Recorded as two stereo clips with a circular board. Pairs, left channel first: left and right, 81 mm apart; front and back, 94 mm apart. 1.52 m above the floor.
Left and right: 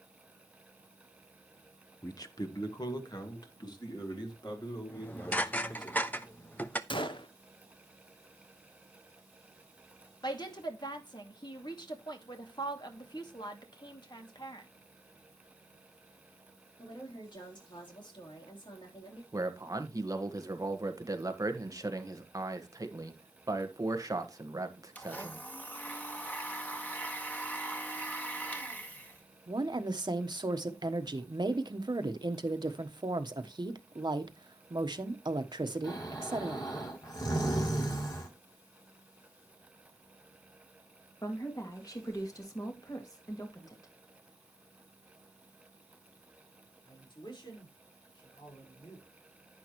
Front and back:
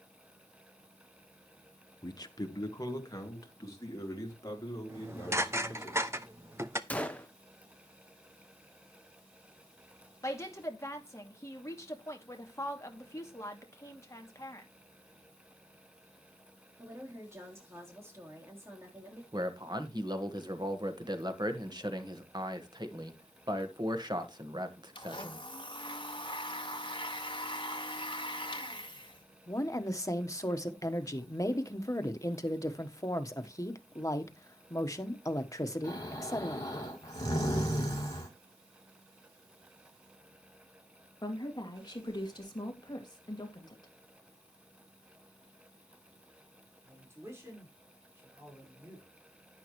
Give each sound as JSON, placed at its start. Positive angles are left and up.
{"t": 2.0, "sound": "a man speaking", "azimuth_deg": 45, "distance_m": 1.0}
{"t": 4.9, "sound": "dishes clattering", "azimuth_deg": 140, "distance_m": 0.7}
{"t": 6.9, "sound": "a gunshot", "azimuth_deg": 75, "distance_m": 0.9}
{"t": 10.2, "sound": "a woman speaking", "azimuth_deg": 60, "distance_m": 2.5}
{"t": 16.8, "sound": "a woman speaking", "azimuth_deg": 115, "distance_m": 3.5}
{"t": 19.3, "sound": "a man speaking", "azimuth_deg": -135, "distance_m": 1.5}
{"t": 24.9, "sound": "a blender", "azimuth_deg": 25, "distance_m": 2.0}
{"t": 29.5, "sound": "a woman speaking", "azimuth_deg": -55, "distance_m": 1.2}
{"t": 35.8, "sound": "snoring", "azimuth_deg": 55, "distance_m": 4.5}
{"t": 41.2, "sound": "a woman speaking", "azimuth_deg": 45, "distance_m": 2.5}
{"t": 46.9, "sound": "a man speaking", "azimuth_deg": 115, "distance_m": 5.0}